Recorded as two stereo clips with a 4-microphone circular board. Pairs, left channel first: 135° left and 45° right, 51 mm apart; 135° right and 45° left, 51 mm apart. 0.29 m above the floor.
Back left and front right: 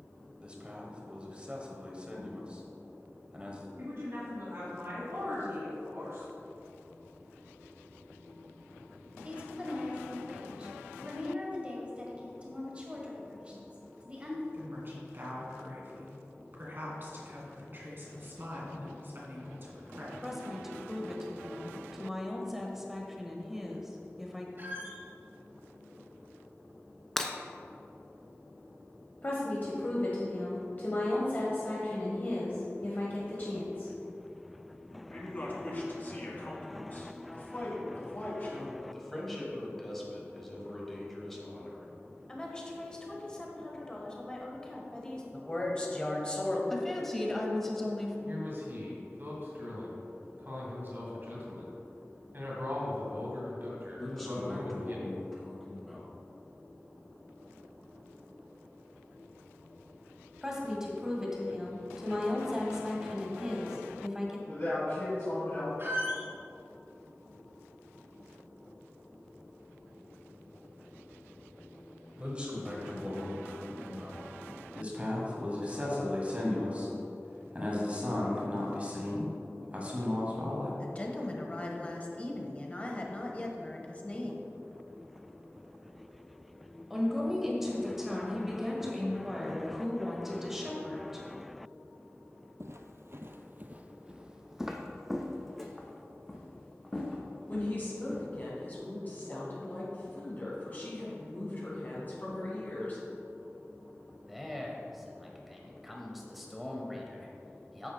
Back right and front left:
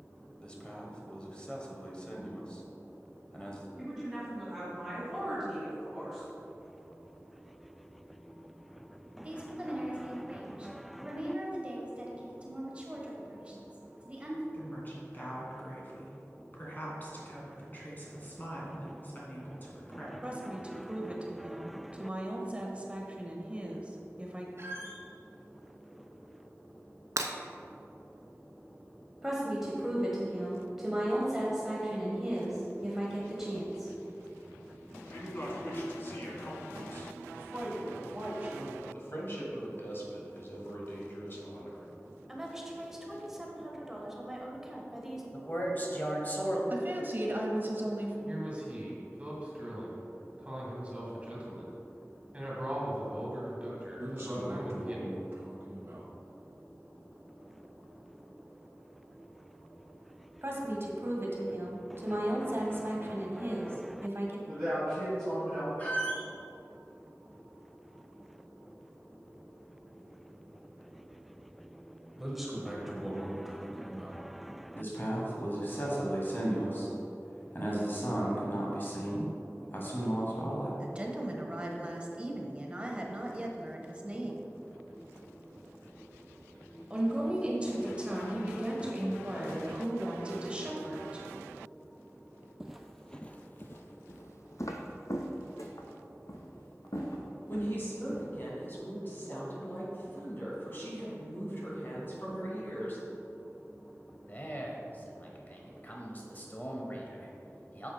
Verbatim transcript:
This path was excessively sinuous, and as you would do nothing without my authority, of course. These preliminary campaigns, the remainder of the day was dedicated to more mature deliberations, to the un- The merchant bowed gravely, perhaps to cover the trace of a smile he was unable to repress. Trust me to prove it to him, to my own satisfaction and his, if I can. Trust me to prove it to him, to my own satisfaction and his, if I get the chance. I do not wish to see a countenance. Fight, fight. The friendship of a despot is ever a dangerous matter. I managed to raise twenty-seven hundred dollars on my own account by these. The words jarred sorely. I fancied I was his only. Here was he, Philip Sterling, calling himself a gentleman, and a brawl with a vulgar conductor. Here's what I would get. Trust me to prove it to him, to my own satisfaction and his, if I get. Without kids on out. Let's go back to what we were talking about. This path was excessively sinuous, and as the sun could not be seen, I soon lost all light. The gentleman arrived last evening, and I had not yet learned his name. On going into the town, he began to inquire who wanted a shepherd. When he spoke again, his words sounded like thunder, for she had removed her hands from her ears. There, said my companion, comes the storm raider. He ought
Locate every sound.
0.4 s a man speaking: 85° right, 1.4 m
3.8 s a woman speaking: 45° right, 2 m
9.2 s a woman speaking: straight ahead, 1.7 m
14.5 s a woman speaking: 85° right, 2.5 m
20.2 s a woman speaking: 30° left, 1.1 m
24.6 s a squeak: straight ahead, 1.6 m
27.2 s breaking glass: 55° left, 0.8 m
29.2 s a woman speaking: 120° left, 1.3 m
35.1 s a man speaking: 175° right, 2 m
37.3 s a man speaking: 105° left, 2.5 m
38.8 s a man speaking: 145° right, 1.8 m
42.3 s a woman speaking: 110° left, 1.2 m
45.3 s a man speaking: 170° right, 1.4 m
46.7 s a woman speaking: 55° left, 1.2 m
48.3 s a man speaking: 15° right, 2.5 m
54.0 s a man speaking: 65° left, 1.2 m
60.4 s a woman speaking: 30° left, 1.7 m
64.5 s a man speaking: 155° left, 3 m
65.8 s a squeak: 80° right, 2.5 m
72.2 s a man speaking: 35° right, 1.2 m
74.7 s a man speaking: 100° right, 1.8 m
80.8 s a woman speaking: 95° left, 1.1 m
86.9 s a woman speaking: 30° left, 1.5 m
92.6 s footsteps: 35° right, 0.6 m; by 98.3 s 150° right, 2.5 m
97.5 s a woman speaking: straight behind, 2.5 m
104.3 s a man speaking: 130° right, 1.0 m